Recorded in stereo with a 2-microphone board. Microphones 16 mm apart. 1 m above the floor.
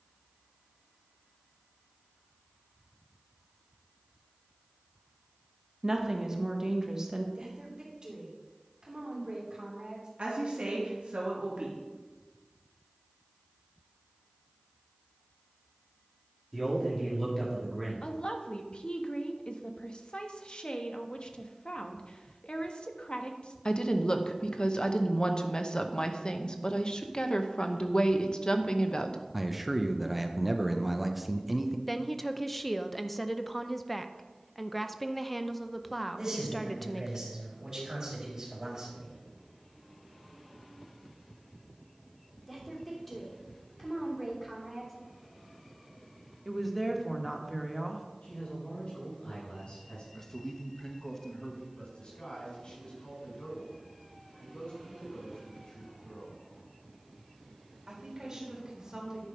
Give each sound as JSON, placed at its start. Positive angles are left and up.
{"t": 5.8, "sound": "a woman speaking", "side_deg": -30, "distance_m": 1.4}
{"t": 7.3, "sound": "a woman speaking", "side_deg": -40, "distance_m": 3.0}
{"t": 10.2, "sound": "a woman speaking", "side_deg": -70, "distance_m": 2.0}
{"t": 16.5, "sound": "a man speaking", "side_deg": 15, "distance_m": 2.0}
{"t": 18.0, "sound": "a woman speaking", "side_deg": 60, "distance_m": 1.1}
{"t": 23.6, "sound": "a woman speaking", "side_deg": 45, "distance_m": 0.9}
{"t": 29.3, "sound": "a man speaking", "side_deg": -5, "distance_m": 0.8}
{"t": 31.9, "sound": "a woman speaking", "side_deg": 5, "distance_m": 0.6}
{"t": 36.2, "sound": "a man speaking", "side_deg": -20, "distance_m": 4.0}
{"t": 42.5, "sound": "a woman speaking", "side_deg": 5, "distance_m": 3.0}
{"t": 46.5, "sound": "a woman speaking", "side_deg": 0, "distance_m": 1.3}
{"t": 48.2, "sound": "a man speaking", "side_deg": 80, "distance_m": 4.0}
{"t": 50.1, "sound": "a man speaking", "side_deg": 20, "distance_m": 1.0}
{"t": 51.8, "sound": "a man speaking", "side_deg": 55, "distance_m": 5.0}
{"t": 57.9, "sound": "a woman speaking", "side_deg": -25, "distance_m": 3.5}